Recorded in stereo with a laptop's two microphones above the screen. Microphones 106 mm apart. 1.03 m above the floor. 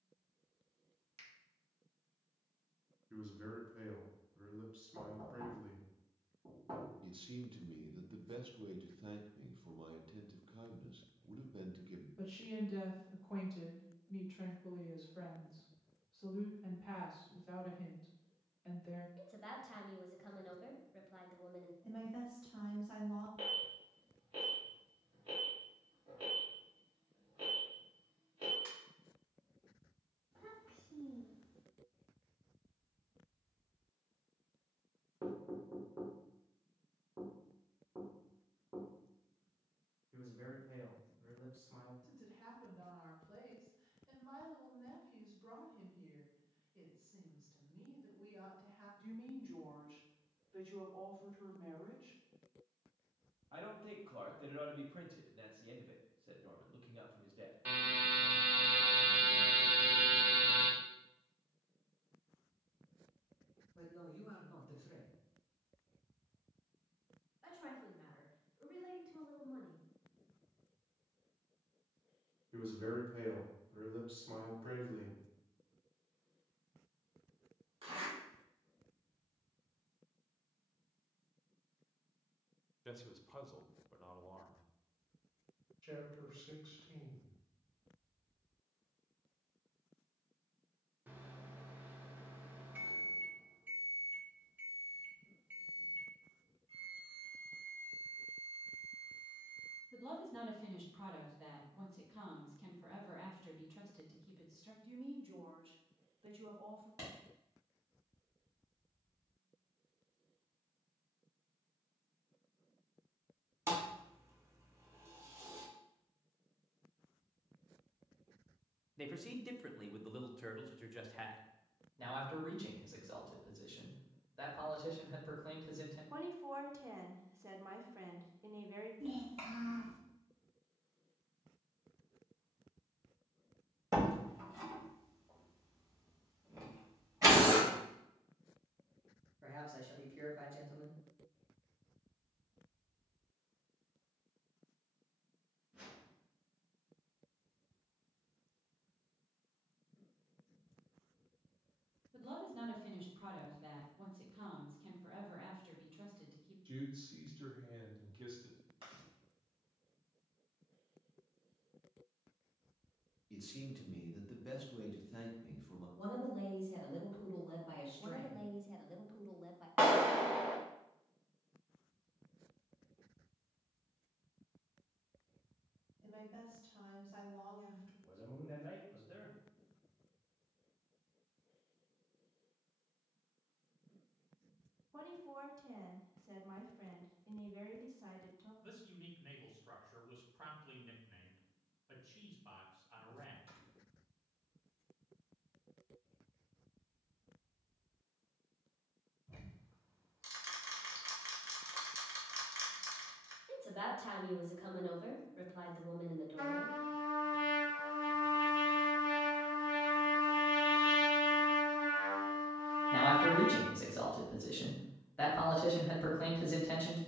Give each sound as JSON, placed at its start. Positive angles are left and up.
{"t": 1.2, "sound": "a finger snap", "side_deg": -80, "distance_m": 0.6}
{"t": 3.1, "sound": "a man speaking", "side_deg": -15, "distance_m": 1.4}
{"t": 5.0, "sound": "knocking", "side_deg": -70, "distance_m": 1.8}
{"t": 7.0, "sound": "a man speaking", "side_deg": -55, "distance_m": 0.5}
{"t": 12.2, "sound": "a woman speaking", "side_deg": 0, "distance_m": 1.0}
{"t": 19.2, "sound": "a woman speaking", "side_deg": 0, "distance_m": 0.7}
{"t": 21.8, "sound": "a woman speaking", "side_deg": -10, "distance_m": 0.8}
{"t": 23.4, "sound": "an alarm", "side_deg": -65, "distance_m": 1.2}
{"t": 28.6, "sound": "a ringtone", "side_deg": -20, "distance_m": 0.9}
{"t": 30.3, "sound": "a child speaking", "side_deg": -40, "distance_m": 1.8}
{"t": 35.2, "sound": "knocking", "side_deg": -40, "distance_m": 1.1}
{"t": 40.1, "sound": "a man speaking", "side_deg": -25, "distance_m": 1.1}
{"t": 42.0, "sound": "a woman speaking", "side_deg": -40, "distance_m": 1.6}
{"t": 49.0, "sound": "a woman speaking", "side_deg": -55, "distance_m": 1.6}
{"t": 53.5, "sound": "a man speaking", "side_deg": -60, "distance_m": 0.8}
{"t": 57.6, "sound": "a buzzer", "side_deg": -20, "distance_m": 0.9}
{"t": 63.8, "sound": "a man speaking", "side_deg": 10, "distance_m": 0.9}
{"t": 67.4, "sound": "a woman speaking", "side_deg": -10, "distance_m": 1.0}
{"t": 72.5, "sound": "a man speaking", "side_deg": -60, "distance_m": 1.4}
{"t": 77.8, "sound": "a zipper", "side_deg": -70, "distance_m": 1.2}
{"t": 82.8, "sound": "a man speaking", "side_deg": 0, "distance_m": 0.5}
{"t": 85.8, "sound": "a man speaking", "side_deg": -40, "distance_m": 1.5}
{"t": 91.1, "sound": "a microwave", "side_deg": -20, "distance_m": 0.6}
{"t": 96.7, "sound": "a flute", "side_deg": -70, "distance_m": 0.5}
{"t": 99.9, "sound": "a woman speaking", "side_deg": -25, "distance_m": 1.7}
{"t": 104.8, "sound": "a woman speaking", "side_deg": -65, "distance_m": 0.7}
{"t": 107.0, "sound": "a clap", "side_deg": -35, "distance_m": 1.9}
{"t": 113.7, "sound": "a thud", "side_deg": -25, "distance_m": 0.8}
{"t": 119.0, "sound": "a man speaking", "side_deg": -5, "distance_m": 0.5}
{"t": 122.0, "sound": "a man speaking", "side_deg": -40, "distance_m": 1.5}
{"t": 126.1, "sound": "a woman speaking", "side_deg": -30, "distance_m": 0.6}
{"t": 129.0, "sound": "a child speaking", "side_deg": -75, "distance_m": 0.8}
{"t": 133.9, "sound": "a door slam", "side_deg": -35, "distance_m": 1.4}
{"t": 137.3, "sound": "cutlery clinking", "side_deg": -50, "distance_m": 1.3}
{"t": 139.4, "sound": "a man speaking", "side_deg": -25, "distance_m": 2.0}
{"t": 145.7, "sound": "a whoosh", "side_deg": -20, "distance_m": 1.6}
{"t": 152.1, "sound": "a woman speaking", "side_deg": -65, "distance_m": 1.0}
{"t": 156.7, "sound": "a man speaking", "side_deg": -55, "distance_m": 0.8}
{"t": 158.8, "sound": "chewing", "side_deg": -60, "distance_m": 1.4}
{"t": 163.3, "sound": "a man speaking", "side_deg": 0, "distance_m": 0.7}
{"t": 166.0, "sound": "a woman speaking", "side_deg": -65, "distance_m": 1.4}
{"t": 168.0, "sound": "a woman speaking", "side_deg": -5, "distance_m": 0.5}
{"t": 169.8, "sound": "a clap", "side_deg": -20, "distance_m": 1.3}
{"t": 176.0, "sound": "a woman speaking", "side_deg": -60, "distance_m": 1.8}
{"t": 178.0, "sound": "a man speaking", "side_deg": -20, "distance_m": 1.0}
{"t": 184.9, "sound": "a woman speaking", "side_deg": -35, "distance_m": 0.8}
{"t": 188.6, "sound": "a man speaking", "side_deg": -30, "distance_m": 1.8}
{"t": 193.5, "sound": "snoring", "side_deg": -70, "distance_m": 1.4}
{"t": 199.3, "sound": "ticking", "side_deg": -25, "distance_m": 1.0}
{"t": 203.5, "sound": "a woman speaking", "side_deg": -75, "distance_m": 1.7}
{"t": 206.4, "sound": "a trumpet", "side_deg": -25, "distance_m": 1.1}
{"t": 212.9, "sound": "a man speaking", "side_deg": 15, "distance_m": 1.0}